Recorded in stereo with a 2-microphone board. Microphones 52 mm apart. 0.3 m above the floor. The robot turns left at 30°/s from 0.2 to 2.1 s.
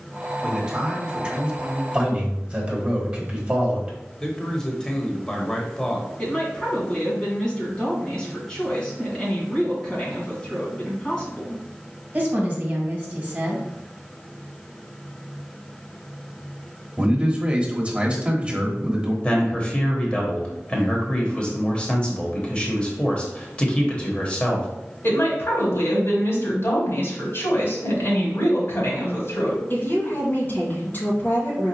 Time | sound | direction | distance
0.4 | a man speaking | 10° right (ahead or behind) | 1.4 m
1.9 | a man speaking | 20° right (ahead or behind) | 1.4 m
4.2 | a man speaking | 15° left (ahead or behind) | 0.9 m
6.2 | a woman speaking | 15° left (ahead or behind) | 2.5 m
12.1 | a woman speaking | 35° right (ahead or behind) | 1.9 m
17.0 | a man speaking | 25° right (ahead or behind) | 1.1 m
19.2 | a man speaking | 20° left (ahead or behind) | 1.1 m
25.0 | a woman speaking | 55° left (ahead or behind) | 1.9 m
29.7 | a woman speaking | 35° left (ahead or behind) | 2.5 m